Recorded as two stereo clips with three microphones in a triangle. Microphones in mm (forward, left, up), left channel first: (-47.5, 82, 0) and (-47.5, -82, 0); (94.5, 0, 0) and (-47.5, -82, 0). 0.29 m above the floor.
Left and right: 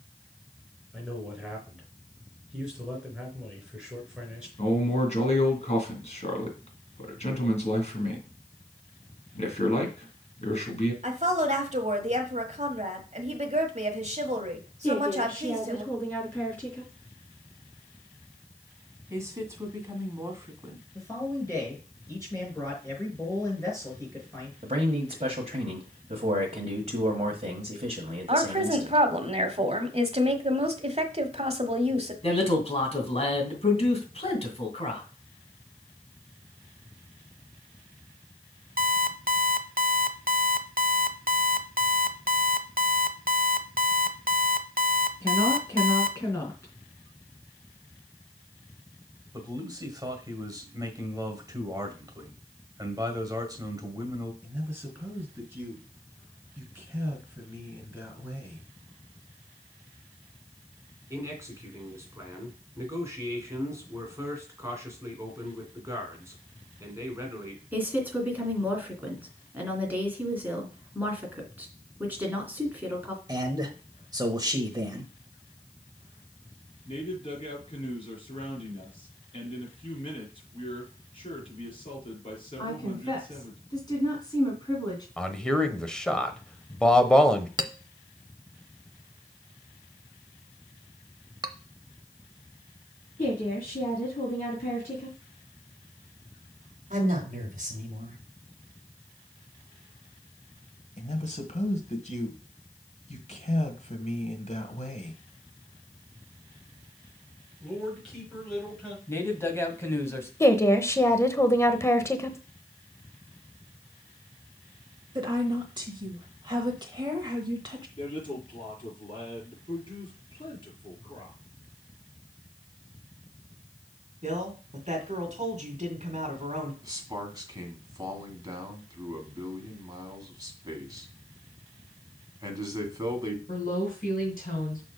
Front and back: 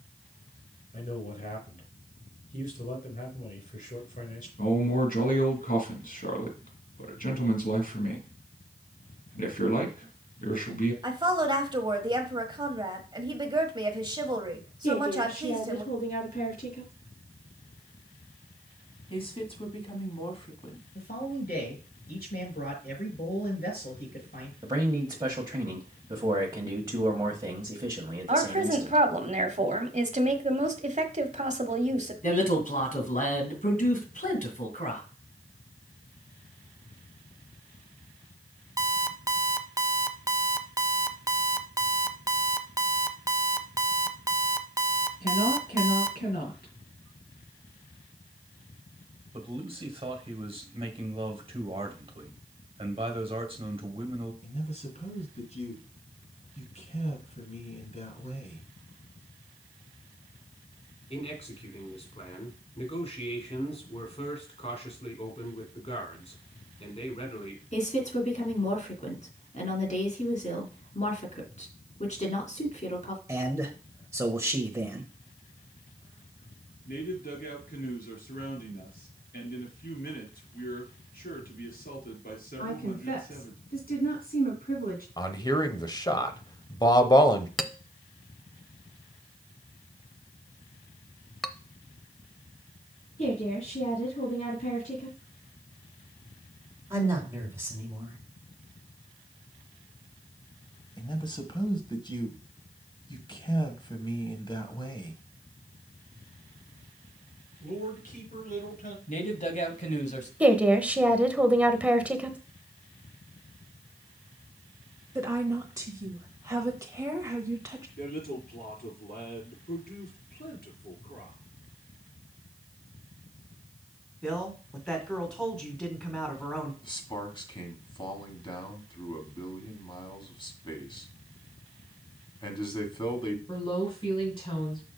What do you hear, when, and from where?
0.9 s a man speaking: 5° right, 3.5 m
4.6 s a man speaking: 50° left, 2.5 m
11.0 s a woman speaking: 100° right, 1.4 m
14.8 s a woman speaking: 10° left, 4.5 m
19.1 s a woman speaking: 20° right, 2 m
20.9 s a man speaking: 20° left, 5 m
24.6 s a man speaking: 100° right, 1.4 m
28.3 s a woman speaking: 125° right, 1.3 m
32.2 s a man speaking: 45° left, 2.5 m
38.8 s an alarm clock: 85° right, 0.6 m
45.2 s a woman speaking: 20° left, 4 m
49.3 s a man speaking: 140° right, 1.8 m
54.4 s a man speaking: 10° right, 3.5 m
61.1 s a man speaking: 20° right, 2.5 m
67.7 s a woman speaking: 10° right, 2.5 m
73.3 s a man speaking: 105° right, 0.9 m
76.8 s a man speaking: 35° left, 4.5 m
82.6 s a woman speaking: 30° left, 3 m
85.2 s a man speaking: 10° left, 0.9 m
87.6 s a clink: 60° right, 0.7 m
93.2 s a woman speaking: 50° left, 3 m
96.9 s a man speaking: 85° right, 2 m
101.0 s a man speaking: 80° left, 1.7 m
107.6 s a man speaking: straight ahead, 5 m
109.1 s a man speaking: 25° left, 1.3 m
110.4 s a woman speaking: 135° left, 0.9 m
115.2 s a woman speaking: 105° right, 1.1 m
118.0 s a man speaking: 30° left, 5 m
124.2 s a man speaking: 50° right, 2.0 m
126.8 s a man speaking: 25° right, 2 m
133.5 s a woman speaking: 80° left, 2.5 m